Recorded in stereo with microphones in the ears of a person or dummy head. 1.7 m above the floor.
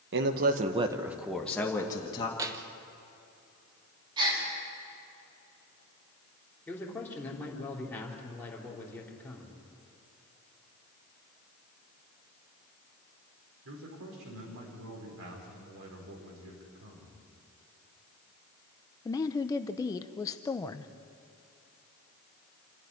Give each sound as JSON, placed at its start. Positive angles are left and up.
{"t": 0.1, "sound": "a man speaking", "side_deg": -65, "distance_m": 1.6}
{"t": 2.4, "sound": "keys jangling", "side_deg": -20, "distance_m": 1.1}
{"t": 4.2, "sound": "a gasp", "side_deg": -25, "distance_m": 4.5}
{"t": 6.7, "sound": "a man speaking", "side_deg": 10, "distance_m": 3.5}
{"t": 13.7, "sound": "a man speaking", "side_deg": -70, "distance_m": 4.5}
{"t": 19.1, "sound": "a woman speaking", "side_deg": 20, "distance_m": 0.8}